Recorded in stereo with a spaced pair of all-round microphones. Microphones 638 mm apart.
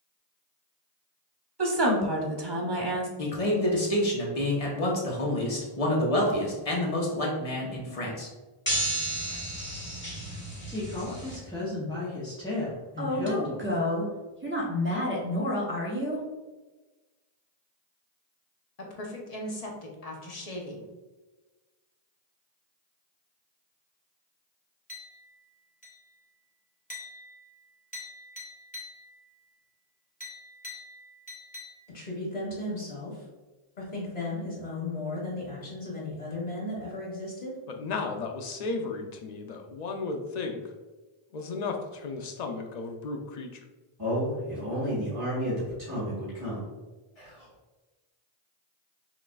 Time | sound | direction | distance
1.6 | a woman speaking | 40° right (ahead or behind) | 0.7 m
3.2 | a man speaking | 60° left (ahead or behind) | 1.1 m
8.7 | a chime | 15° left (ahead or behind) | 1.3 m
10.7 | a woman speaking | 5° left (ahead or behind) | 0.8 m
13.0 | a woman speaking | 20° right (ahead or behind) | 0.9 m
18.8 | a woman speaking | 65° left (ahead or behind) | 0.9 m
24.9 | a clink | 10° left (ahead or behind) | 0.9 m
31.9 | a woman speaking | 80° left | 1.8 m
37.7 | a man speaking | 80° left | 0.7 m
44.0 | a man speaking | 35° right (ahead or behind) | 1.4 m
47.1 | whispering | 70° left (ahead or behind) | 1.2 m